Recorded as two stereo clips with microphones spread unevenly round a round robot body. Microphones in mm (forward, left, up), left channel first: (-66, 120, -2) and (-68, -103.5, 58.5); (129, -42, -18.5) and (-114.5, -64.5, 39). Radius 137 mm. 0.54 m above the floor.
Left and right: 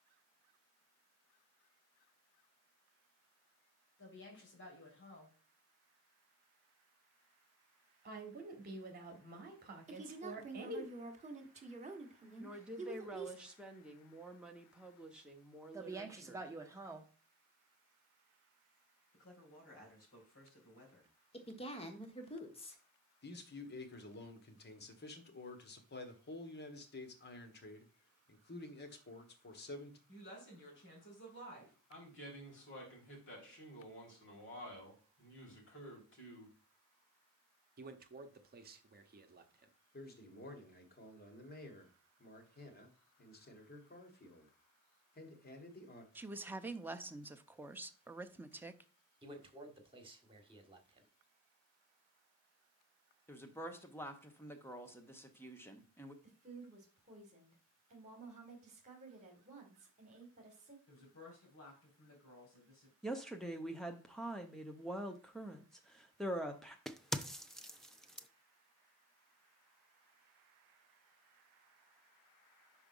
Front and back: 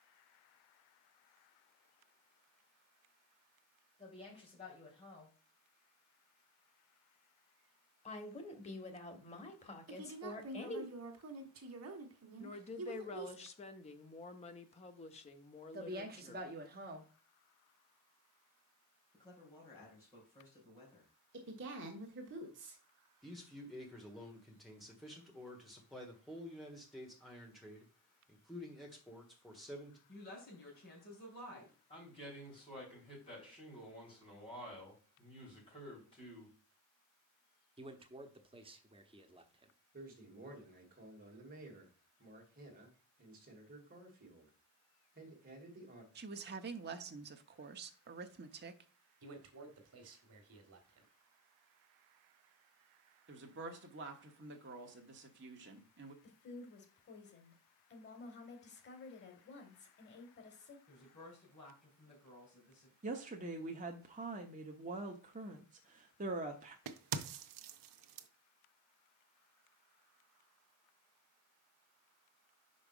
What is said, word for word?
They'll be anxious about you at home. I wouldn't be without my pockets. If you did not bring any... over your opponent to your own opinion... Nor did they relish least... spending more money publishing more They'll literature. Be anxious about you at home. The clever water adder spoke first of the weather. It began with her boots. These few acres alone contain sufficient ore to supply the whole United States iron trade, including exports for seventy... You lessen your chances of life. I'm getting so I can hit that shingle once in a while, and use a curve too. He went toward the place where he had left him. Thursday morning I called on the mayor, Mark Hanna, and Senator Garfield, and added the... On- she was having lessons, of course, arithmetic. He went toward the place where he had left him. There was a burst of laughter from the girls at this effusion, and with... The food was poisoned, and while Mohammed discovered it at once and ate but a sip... There was a burst of laughter from the girls at this... Yesterday we had pie made of wild currants. There are a...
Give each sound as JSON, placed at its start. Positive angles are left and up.
{"t": 4.0, "sound": "a woman speaking", "azimuth_deg": 70, "distance_m": 3.0}
{"t": 8.1, "sound": "a woman speaking", "azimuth_deg": -35, "distance_m": 1.5}
{"t": 9.9, "sound": "a woman speaking", "azimuth_deg": -155, "distance_m": 1.7}
{"t": 12.4, "sound": "a woman speaking", "azimuth_deg": 15, "distance_m": 0.8}
{"t": 15.7, "sound": "a woman speaking", "azimuth_deg": 175, "distance_m": 1.1}
{"t": 19.1, "sound": "a man speaking", "azimuth_deg": 80, "distance_m": 3.0}
{"t": 21.3, "sound": "a woman speaking", "azimuth_deg": 135, "distance_m": 1.3}
{"t": 23.2, "sound": "a man speaking", "azimuth_deg": 85, "distance_m": 1.3}
{"t": 30.1, "sound": "a woman speaking", "azimuth_deg": 55, "distance_m": 3.5}
{"t": 31.9, "sound": "a man speaking", "azimuth_deg": 70, "distance_m": 3.5}
{"t": 37.8, "sound": "a man speaking", "azimuth_deg": -105, "distance_m": 0.9}
{"t": 39.9, "sound": "a man speaking", "azimuth_deg": 120, "distance_m": 1.9}
{"t": 46.1, "sound": "a woman speaking", "azimuth_deg": 165, "distance_m": 0.6}
{"t": 49.2, "sound": "a man speaking", "azimuth_deg": -165, "distance_m": 1.7}
{"t": 53.3, "sound": "a woman speaking", "azimuth_deg": 145, "distance_m": 1.2}
{"t": 56.2, "sound": "a woman speaking", "azimuth_deg": -20, "distance_m": 2.0}
{"t": 60.9, "sound": "a woman speaking", "azimuth_deg": 70, "distance_m": 2.5}
{"t": 63.0, "sound": "a woman speaking", "azimuth_deg": 135, "distance_m": 0.7}
{"t": 66.9, "sound": "a crack", "azimuth_deg": 175, "distance_m": 0.6}